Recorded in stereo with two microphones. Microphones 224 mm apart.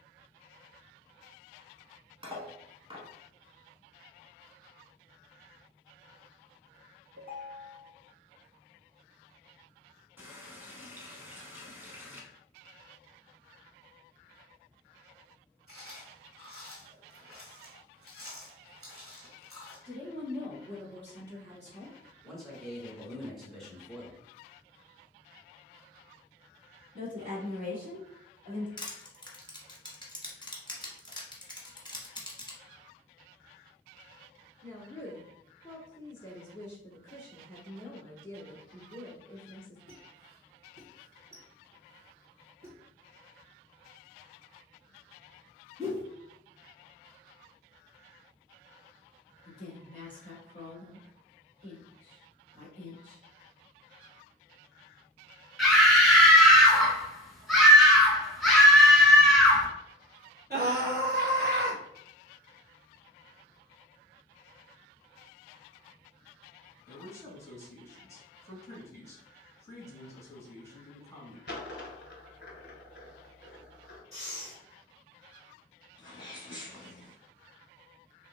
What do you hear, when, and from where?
2.2 s cutlery clinking: 25° right (ahead or behind), 0.7 m
7.2 s a ringtone: 40° right (ahead or behind), 1.3 m
10.2 s a running tap: 10° right (ahead or behind), 0.8 m
15.7 s chewing: 85° right, 1.9 m
19.9 s a woman speaking: 50° right (ahead or behind), 1.7 m
22.2 s a man speaking: centre (ahead or behind), 1.1 m
26.9 s a woman speaking: 40° right (ahead or behind), 1.7 m
28.8 s crushing: 20° left (ahead or behind), 1.0 m
34.6 s a woman speaking: 10° left (ahead or behind), 1.0 m
39.9 s a squeak: 75° right (ahead or behind), 1.9 m
45.8 s a whoosh: 30° right (ahead or behind), 1.9 m
49.5 s a woman speaking: 35° right (ahead or behind), 1.6 m
55.6 s a scream: centre (ahead or behind), 1.2 m
60.5 s a scream: 45° right (ahead or behind), 1.9 m
66.9 s a man speaking: 15° left (ahead or behind), 1.1 m
71.5 s a dropped coin: 55° left (ahead or behind), 0.9 m
74.1 s breathing: 30° right (ahead or behind), 1.9 m
76.0 s a sneeze: 20° left (ahead or behind), 1.2 m